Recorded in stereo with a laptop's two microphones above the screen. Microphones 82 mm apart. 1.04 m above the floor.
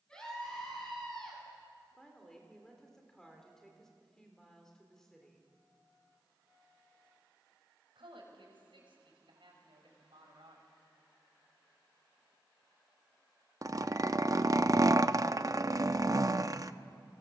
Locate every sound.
0.1 s a scream: 10° left (ahead or behind), 8.5 m; by 1.4 s 5° left (ahead or behind), 8.5 m
1.9 s a woman speaking: 5° left (ahead or behind), 3.5 m
8.0 s a woman speaking: 75° right (ahead or behind), 6.5 m
13.6 s a zipper: 45° right (ahead or behind), 0.6 m